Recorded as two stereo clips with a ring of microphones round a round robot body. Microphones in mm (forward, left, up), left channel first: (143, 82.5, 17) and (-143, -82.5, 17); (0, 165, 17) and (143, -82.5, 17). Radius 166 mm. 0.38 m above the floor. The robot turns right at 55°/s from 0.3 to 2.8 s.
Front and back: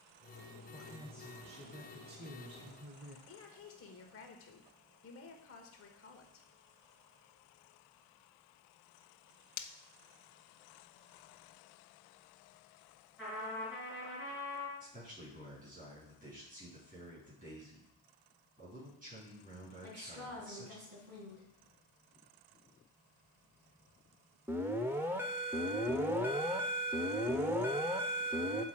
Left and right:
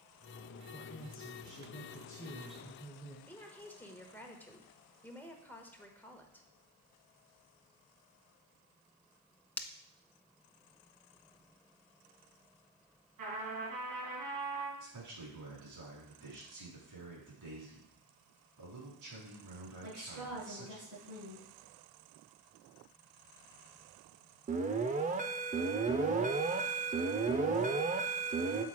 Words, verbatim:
For answer, she let the tears on her lip. Be not hasty in your gratitude. You may have cause to recall it. Especially do I desire that they should see the fairy of the daisy, a little chubby round-eyed like straws in a gust of wind.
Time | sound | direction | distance
0.7 | a woman speaking | 115° left | 0.9 m
3.3 | a woman speaking | 40° left | 1.2 m
9.6 | breaking glass | 35° left | 0.8 m
13.2 | a trumpet | 65° right | 3.5 m
14.8 | a man speaking | 85° right | 4.5 m
19.8 | a woman speaking | 105° right | 4 m
24.5 | an alarm | 75° right | 0.5 m